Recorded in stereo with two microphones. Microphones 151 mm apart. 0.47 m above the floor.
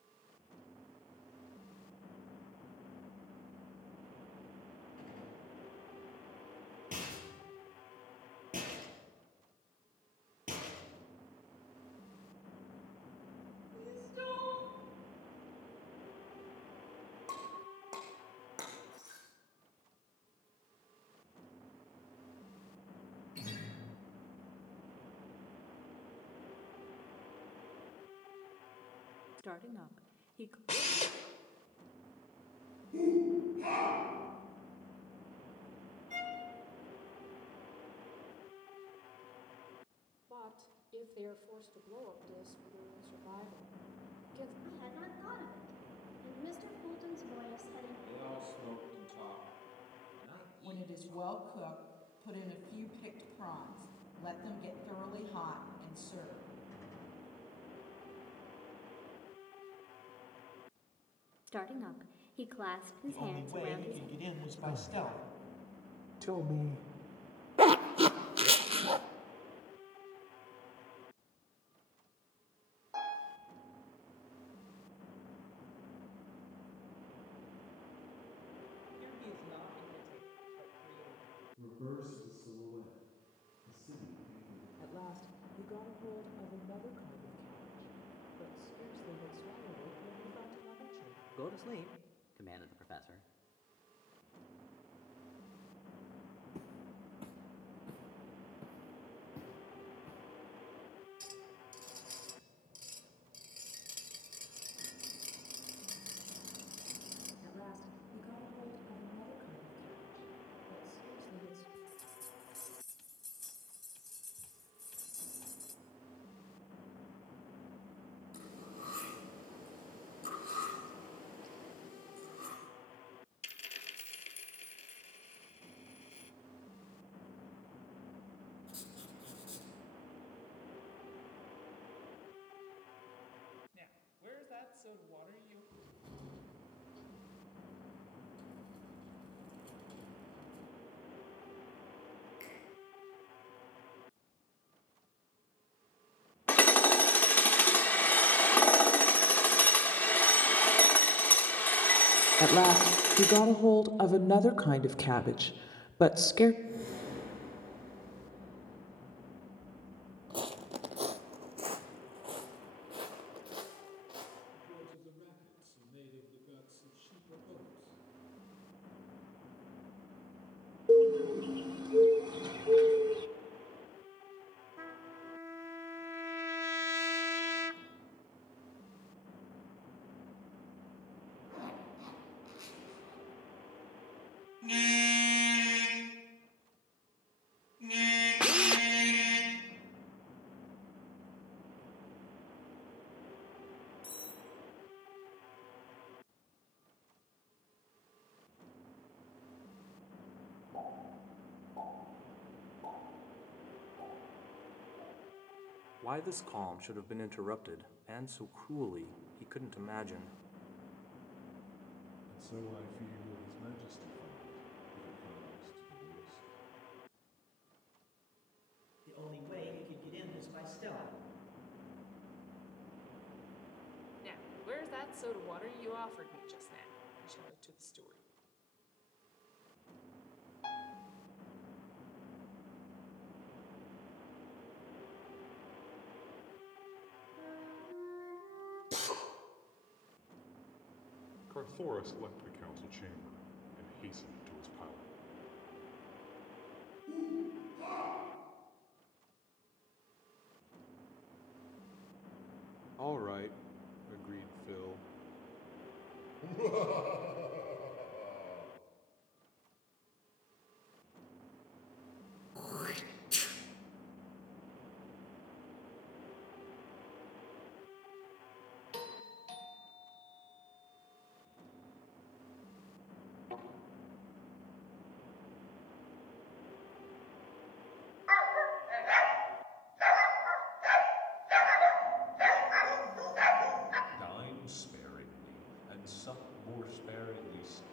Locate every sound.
5.0 s a gunshot: 65° right (ahead or behind), 6.5 m
6.9 s a rattle: 65° right (ahead or behind), 5.5 m
13.7 s crying: 20° right (ahead or behind), 4 m
17.3 s breaking glass: 25° right (ahead or behind), 6 m
23.4 s a guitar: 70° right (ahead or behind), 6.5 m
29.4 s a woman speaking: 10° right (ahead or behind), 0.9 m
30.7 s a drill: 50° left (ahead or behind), 2 m
32.9 s a shout: 80° right, 6.5 m
36.1 s a violin: 55° right (ahead or behind), 3.5 m
40.3 s a woman speaking: 35° right (ahead or behind), 1.6 m
44.6 s a woman speaking: 25° right (ahead or behind), 4 m
48.1 s a man speaking: 40° right (ahead or behind), 6 m
50.6 s a woman speaking: 30° left (ahead or behind), 4 m
56.7 s a gunshot: 20° left (ahead or behind), 4.5 m
61.5 s a woman speaking: 10° right (ahead or behind), 1.1 m
63.1 s a man speaking: 45° left (ahead or behind), 3 m
64.6 s a man speaking: 25° right (ahead or behind), 0.9 m
67.6 s a zipper: 40° right (ahead or behind), 0.6 m
72.9 s a piano: 25° right (ahead or behind), 7 m
79.0 s a woman speaking: 55° right (ahead or behind), 1.9 m
81.6 s a man speaking: 50° right (ahead or behind), 6 m
84.8 s a woman speaking: 25° left (ahead or behind), 1.4 m
91.3 s a man speaking: 20° left (ahead or behind), 0.8 m
96.5 s footsteps: 50° right (ahead or behind), 1.7 m; by 100.2 s 15° right (ahead or behind), 3.5 m
101.2 s a clink: 65° right (ahead or behind), 1.0 m
107.4 s a woman speaking: 20° left (ahead or behind), 6 m
111.7 s a bell: 5° left (ahead or behind), 1.4 m
118.3 s cutlery clinking: 75° right (ahead or behind), 9.5 m
123.4 s a dropped coin: 50° left (ahead or behind), 0.9 m
128.7 s writing: 40° right (ahead or behind), 3.5 m
133.7 s a woman speaking: 70° right (ahead or behind), 2.0 m
135.7 s a cupboard door: 35° right (ahead or behind), 2.5 m
142.4 s a finger snap: 20° right (ahead or behind), 7.5 m
146.5 s hammering: 15° left (ahead or behind), 0.9 m
152.4 s a woman speaking: 25° left (ahead or behind), 0.8 m
156.6 s a whoosh: 85° right, 5 m
160.3 s footsteps: 35° right (ahead or behind), 0.5 m; by 164.4 s 30° right (ahead or behind), 3.5 m
164.5 s a man speaking: 45° right (ahead or behind), 6 m
170.9 s a bird: 30° right (ahead or behind), 0.5 m
174.8 s a trumpet: 20° right (ahead or behind), 0.9 m
181.5 s a zipper: 25° right (ahead or behind), 5.5 m
184.6 s a car horn: 40° right (ahead or behind), 7.5 m
188.4 s a drill: 10° right (ahead or behind), 0.6 m
194.0 s cutlery clinking: 10° left (ahead or behind), 3 m
200.7 s a pop: 30° right (ahead or behind), 6 m
206.0 s a man speaking: 15° right (ahead or behind), 0.8 m
212.3 s a man speaking: 5° right (ahead or behind), 3 m
219.1 s a man speaking: 75° right (ahead or behind), 7.5 m
224.2 s a woman speaking: centre (ahead or behind), 1.6 m
230.6 s a piano: 40° left (ahead or behind), 1.2 m
237.4 s a flute: 25° right (ahead or behind), 3 m
238.9 s a drill: 50° right (ahead or behind), 3 m
241.5 s a man speaking: 10° left (ahead or behind), 1.6 m
247.1 s a shout: 30° right (ahead or behind), 7 m
253.0 s a man speaking: 25° left (ahead or behind), 0.7 m
256.4 s laughter: 55° left (ahead or behind), 2 m
262.6 s throat clearing: 5° left (ahead or behind), 3.5 m
268.9 s a doorbell: 40° right (ahead or behind), 2.5 m
273.5 s a thud: 65° right (ahead or behind), 7.5 m
278.3 s a dog barking: 5° right (ahead or behind), 2.5 m
284.1 s a man speaking: 25° left (ahead or behind), 3 m